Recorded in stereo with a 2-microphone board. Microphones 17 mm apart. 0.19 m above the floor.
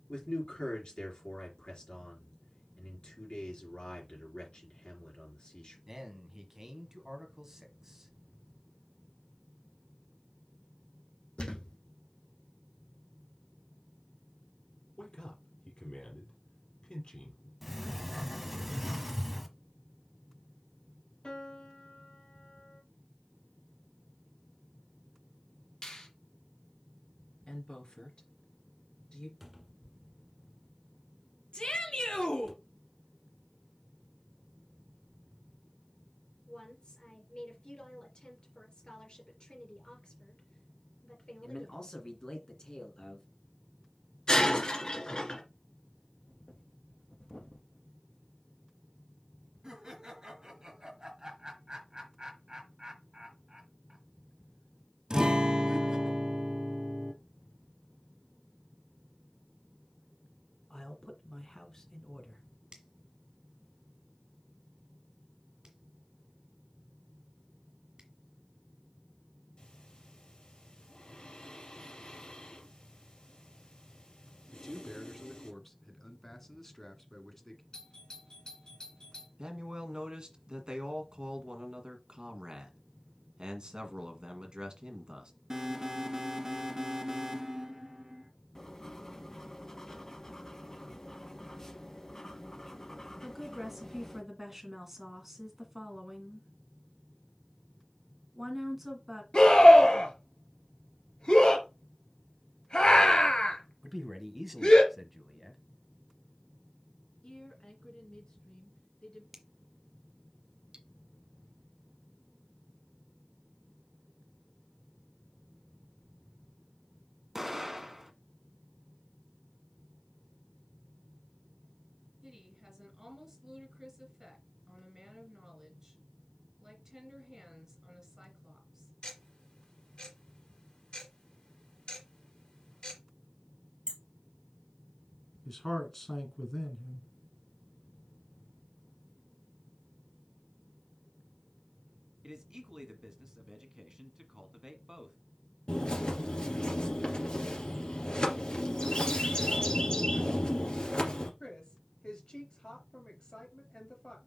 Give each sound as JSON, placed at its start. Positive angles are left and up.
{"t": 0.1, "sound": "a man speaking", "side_deg": 65, "distance_m": 3.5}
{"t": 5.9, "sound": "a man speaking", "side_deg": -20, "distance_m": 1.7}
{"t": 11.4, "sound": "a thud", "side_deg": 75, "distance_m": 1.9}
{"t": 15.0, "sound": "a man speaking", "side_deg": 65, "distance_m": 4.0}
{"t": 17.6, "sound": "a sliding door", "side_deg": -5, "distance_m": 1.2}
{"t": 21.2, "sound": "a piano", "side_deg": 75, "distance_m": 2.5}
{"t": 25.8, "sound": "a finger snap", "side_deg": 55, "distance_m": 3.0}
{"t": 27.5, "sound": "a woman speaking", "side_deg": 65, "distance_m": 3.0}
{"t": 29.4, "sound": "a cupboard door", "side_deg": -15, "distance_m": 1.4}
{"t": 31.5, "sound": "a shout", "side_deg": 70, "distance_m": 3.0}
{"t": 36.5, "sound": "a woman speaking", "side_deg": 65, "distance_m": 3.5}
{"t": 41.4, "sound": "a man speaking", "side_deg": 50, "distance_m": 2.5}
{"t": 44.3, "sound": "breaking glass", "side_deg": 50, "distance_m": 1.6}
{"t": 46.3, "sound": "breathing", "side_deg": 65, "distance_m": 2.5}
{"t": 49.6, "sound": "laughter", "side_deg": -30, "distance_m": 2.5}
{"t": 55.1, "sound": "a guitar", "side_deg": -50, "distance_m": 1.2}
{"t": 60.7, "sound": "a man speaking", "side_deg": 40, "distance_m": 1.9}
{"t": 62.7, "sound": "a finger snap", "side_deg": -50, "distance_m": 2.5}
{"t": 69.6, "sound": "breathing", "side_deg": 70, "distance_m": 3.5}
{"t": 74.5, "sound": "a man speaking", "side_deg": 15, "distance_m": 1.5}
{"t": 77.7, "sound": "a doorbell", "side_deg": 45, "distance_m": 2.5}
{"t": 79.4, "sound": "a man speaking", "side_deg": -50, "distance_m": 1.6}
{"t": 85.5, "sound": "an alarm", "side_deg": -25, "distance_m": 1.9}
{"t": 88.5, "sound": "writing", "side_deg": 30, "distance_m": 1.6}
{"t": 93.2, "sound": "a woman speaking", "side_deg": -5, "distance_m": 2.0}
{"t": 99.3, "sound": "a scream", "side_deg": 60, "distance_m": 3.5}
{"t": 103.8, "sound": "a man speaking", "side_deg": -5, "distance_m": 1.0}
{"t": 107.2, "sound": "a woman speaking", "side_deg": 55, "distance_m": 3.0}
{"t": 109.3, "sound": "a finger snap", "side_deg": -15, "distance_m": 1.1}
{"t": 110.7, "sound": "cutlery clinking", "side_deg": -55, "distance_m": 0.9}
{"t": 117.3, "sound": "an explosion", "side_deg": -15, "distance_m": 1.1}
{"t": 122.2, "sound": "a woman speaking", "side_deg": -25, "distance_m": 3.0}
{"t": 129.0, "sound": "ticking", "side_deg": 55, "distance_m": 3.5}
{"t": 133.9, "sound": "hammering", "side_deg": -60, "distance_m": 1.3}
{"t": 135.4, "sound": "a man speaking", "side_deg": 10, "distance_m": 2.0}
{"t": 142.2, "sound": "a man speaking", "side_deg": -35, "distance_m": 1.3}
{"t": 145.7, "sound": "a bird", "side_deg": 65, "distance_m": 3.0}
{"t": 151.4, "sound": "a woman speaking", "side_deg": 50, "distance_m": 3.5}